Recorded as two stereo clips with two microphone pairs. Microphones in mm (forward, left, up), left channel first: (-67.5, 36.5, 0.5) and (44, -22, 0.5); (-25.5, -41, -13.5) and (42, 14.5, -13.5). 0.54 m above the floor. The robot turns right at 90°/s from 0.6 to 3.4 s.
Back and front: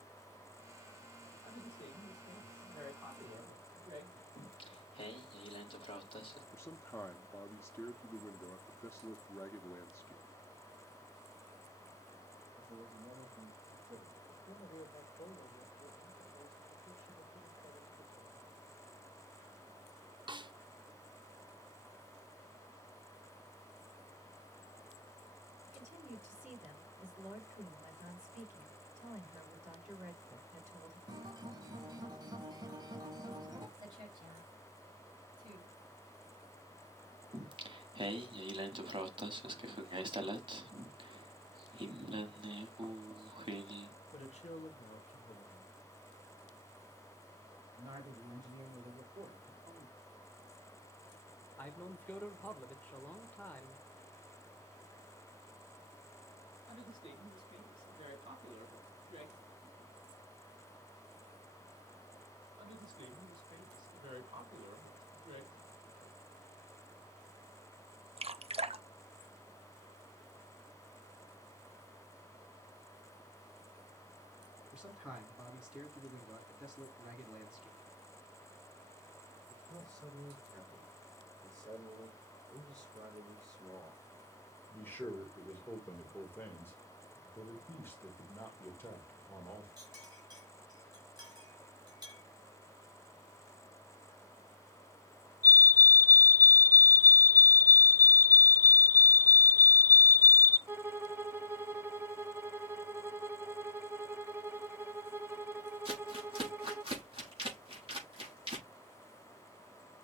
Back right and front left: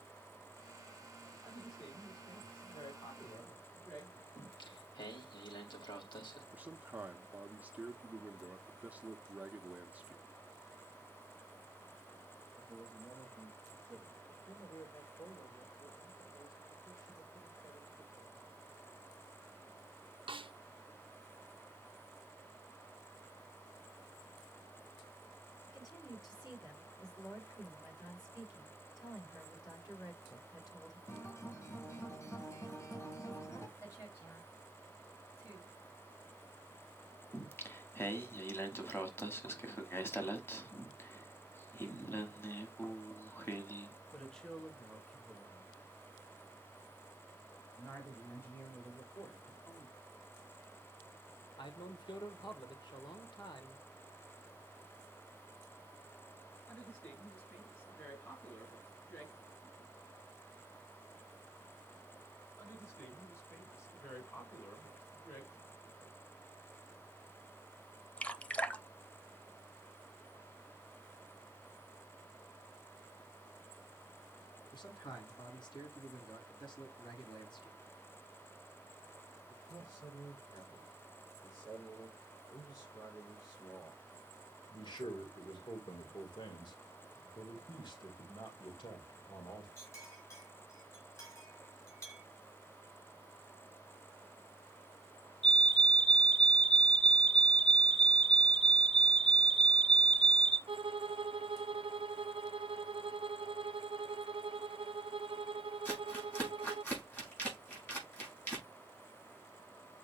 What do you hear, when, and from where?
1.4 s a woman speaking: 95° left, 4 m; by 4.2 s 85° right, 4 m
4.3 s singing: 165° right, 3 m
6.5 s a man speaking: 100° left, 0.7 m
12.6 s a man speaking: 65° right, 6.5 m
14.3 s a man speaking: straight behind, 2.5 m
20.3 s a snare drum: 25° left, 0.5 m
25.6 s a woman speaking: 95° right, 7.5 m
31.1 s a guitar: 85° right, 1.4 m
33.8 s a woman speaking: 80° right, 7 m
37.3 s singing: 75° right, 1.3 m
44.1 s a man speaking: 140° left, 1.6 m
47.8 s a man speaking: 80° right, 1.8 m
51.6 s a man speaking: 135° right, 1.6 m
56.7 s a woman speaking: 75° right, 6.5 m
62.6 s a woman speaking: 80° right, 5 m
68.2 s dripping: 65° right, 0.6 m
74.7 s a man speaking: 110° right, 6 m
79.5 s a man speaking: 90° right, 5 m
84.7 s a man speaking: 140° right, 2 m
89.8 s a clink: 85° right, 5 m
95.4 s a fire alarm: 150° left, 1.9 m
100.7 s a violin: 45° left, 0.5 m
105.8 s crumpling: 75° right, 6.5 m